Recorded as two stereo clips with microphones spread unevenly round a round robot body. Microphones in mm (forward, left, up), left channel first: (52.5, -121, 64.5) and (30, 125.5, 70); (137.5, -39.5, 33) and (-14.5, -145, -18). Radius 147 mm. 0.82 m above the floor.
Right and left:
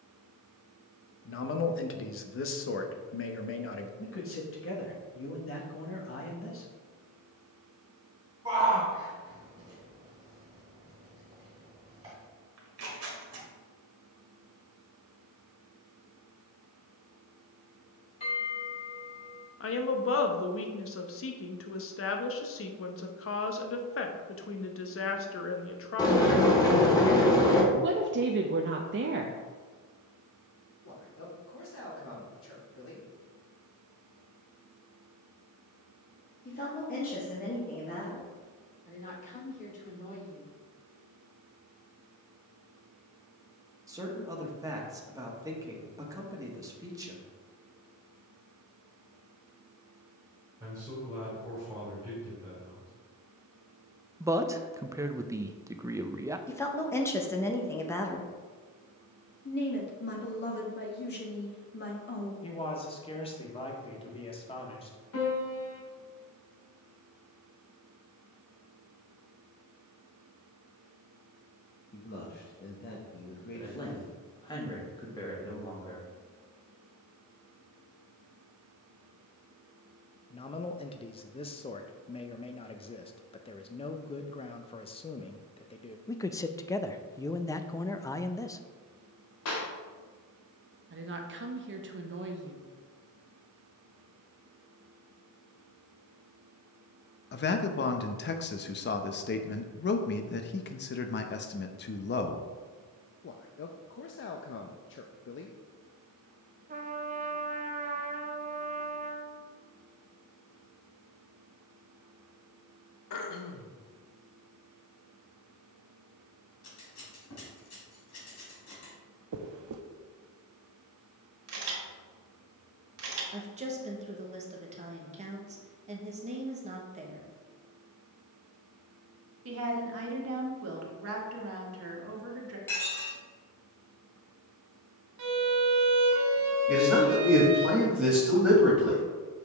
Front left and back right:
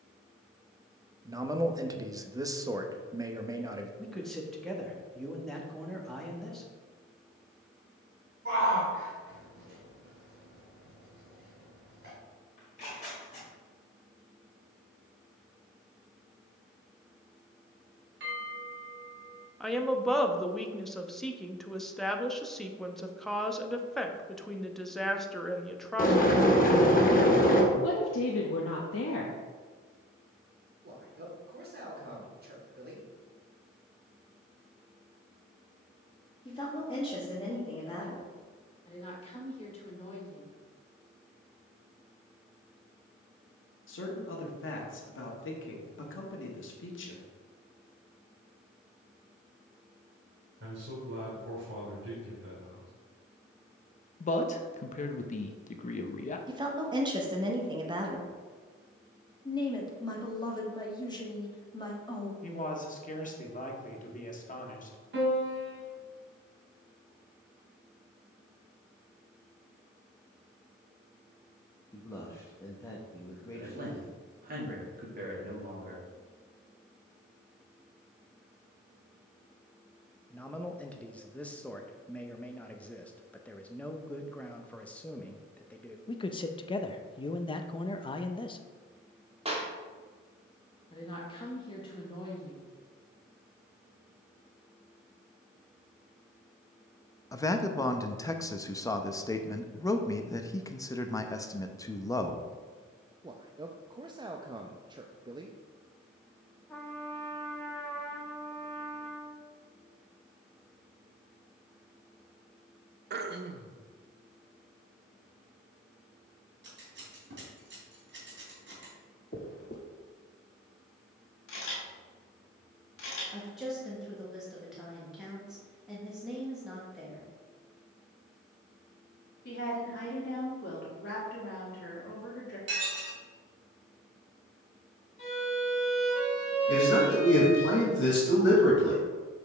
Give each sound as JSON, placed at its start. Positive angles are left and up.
{"t": 1.2, "sound": "a man speaking", "azimuth_deg": -90, "distance_m": 0.8}
{"t": 4.0, "sound": "a man speaking", "azimuth_deg": -60, "distance_m": 1.4}
{"t": 8.4, "sound": "a shout", "azimuth_deg": 170, "distance_m": 2.5}
{"t": 12.6, "sound": "tearing paper", "azimuth_deg": 105, "distance_m": 1.7}
{"t": 18.2, "sound": "a bell", "azimuth_deg": -150, "distance_m": 2.5}
{"t": 19.6, "sound": "a woman speaking", "azimuth_deg": -60, "distance_m": 0.9}
{"t": 26.0, "sound": "boiling", "azimuth_deg": -10, "distance_m": 1.4}
{"t": 27.7, "sound": "a woman speaking", "azimuth_deg": 55, "distance_m": 0.6}
{"t": 30.8, "sound": "a man speaking", "azimuth_deg": -120, "distance_m": 2.5}
{"t": 36.5, "sound": "a woman speaking", "azimuth_deg": -35, "distance_m": 1.5}
{"t": 38.9, "sound": "a woman speaking", "azimuth_deg": -25, "distance_m": 2.5}
{"t": 43.9, "sound": "a man speaking", "azimuth_deg": 20, "distance_m": 1.3}
{"t": 50.6, "sound": "a man speaking", "azimuth_deg": 175, "distance_m": 2.5}
{"t": 54.2, "sound": "a man speaking", "azimuth_deg": 30, "distance_m": 0.5}
{"t": 56.5, "sound": "a woman speaking", "azimuth_deg": -155, "distance_m": 0.8}
{"t": 59.5, "sound": "a woman speaking", "azimuth_deg": -40, "distance_m": 1.3}
{"t": 62.4, "sound": "a man speaking", "azimuth_deg": -15, "distance_m": 1.5}
{"t": 65.1, "sound": "a piano", "azimuth_deg": -125, "distance_m": 2.5}
{"t": 71.9, "sound": "a man speaking", "azimuth_deg": -50, "distance_m": 1.1}
{"t": 73.5, "sound": "a man speaking", "azimuth_deg": -155, "distance_m": 1.8}
{"t": 80.3, "sound": "a man speaking", "azimuth_deg": -75, "distance_m": 0.5}
{"t": 86.1, "sound": "a man speaking", "azimuth_deg": -30, "distance_m": 0.5}
{"t": 89.5, "sound": "a clap", "azimuth_deg": -95, "distance_m": 2.0}
{"t": 90.9, "sound": "a woman speaking", "azimuth_deg": 115, "distance_m": 0.9}
{"t": 97.3, "sound": "a man speaking", "azimuth_deg": -45, "distance_m": 0.7}
{"t": 103.2, "sound": "a man speaking", "azimuth_deg": -100, "distance_m": 0.5}
{"t": 106.7, "sound": "a trumpet", "azimuth_deg": 135, "distance_m": 0.6}
{"t": 113.1, "sound": "throat clearing", "azimuth_deg": -105, "distance_m": 0.6}
{"t": 116.6, "sound": "scissors", "azimuth_deg": -120, "distance_m": 3.0}
{"t": 119.3, "sound": "a dropped coin", "azimuth_deg": 85, "distance_m": 0.5}
{"t": 121.5, "sound": "a camera shutter", "azimuth_deg": 80, "distance_m": 1.9}
{"t": 123.3, "sound": "a woman speaking", "azimuth_deg": 145, "distance_m": 1.1}
{"t": 129.4, "sound": "a woman speaking", "azimuth_deg": 90, "distance_m": 1.6}
{"t": 132.7, "sound": "dishes clattering", "azimuth_deg": -165, "distance_m": 1.4}
{"t": 135.2, "sound": "a violin", "azimuth_deg": 105, "distance_m": 1.2}
{"t": 136.7, "sound": "a man speaking", "azimuth_deg": 5, "distance_m": 2.0}